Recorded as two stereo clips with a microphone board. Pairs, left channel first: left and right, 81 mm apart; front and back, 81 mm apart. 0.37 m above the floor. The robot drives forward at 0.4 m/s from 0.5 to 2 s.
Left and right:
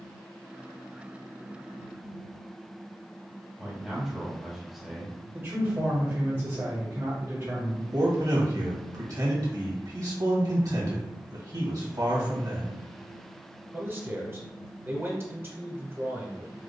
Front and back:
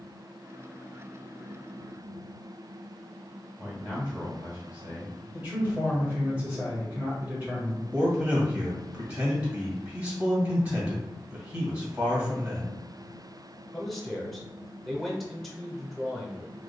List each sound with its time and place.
3.6 s a man speaking: 170° right, 1.5 m
5.3 s a man speaking: 130° right, 1.4 m
7.9 s a man speaking: 110° right, 1.6 m
13.7 s a man speaking: 85° right, 0.8 m